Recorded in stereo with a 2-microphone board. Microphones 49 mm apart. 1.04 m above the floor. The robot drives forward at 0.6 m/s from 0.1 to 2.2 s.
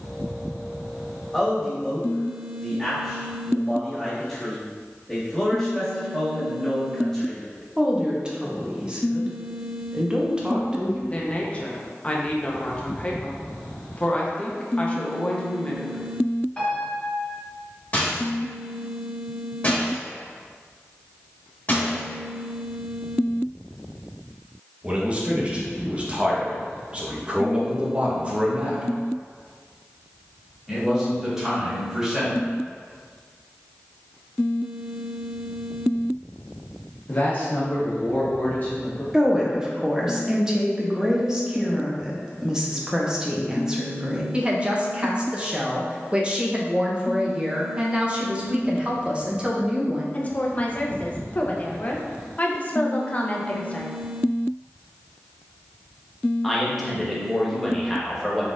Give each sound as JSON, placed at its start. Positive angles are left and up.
{"t": 1.3, "sound": "a man speaking", "side_deg": 10, "distance_m": 1.2}
{"t": 7.8, "sound": "a woman speaking", "side_deg": -15, "distance_m": 0.6}
{"t": 11.1, "sound": "a woman speaking", "side_deg": 25, "distance_m": 0.6}
{"t": 16.6, "sound": "a piano", "side_deg": 20, "distance_m": 1.5}
{"t": 17.9, "sound": "a rattle", "side_deg": 30, "distance_m": 1.3}
{"t": 24.8, "sound": "a man speaking", "side_deg": -25, "distance_m": 0.8}
{"t": 30.7, "sound": "a man speaking", "side_deg": -10, "distance_m": 2.0}
{"t": 37.1, "sound": "a man speaking", "side_deg": 40, "distance_m": 1.3}
{"t": 39.1, "sound": "a woman speaking", "side_deg": -10, "distance_m": 0.7}
{"t": 44.3, "sound": "a woman speaking", "side_deg": -20, "distance_m": 0.7}
{"t": 50.1, "sound": "a woman speaking", "side_deg": 30, "distance_m": 0.6}
{"t": 56.4, "sound": "a man speaking", "side_deg": 5, "distance_m": 1.0}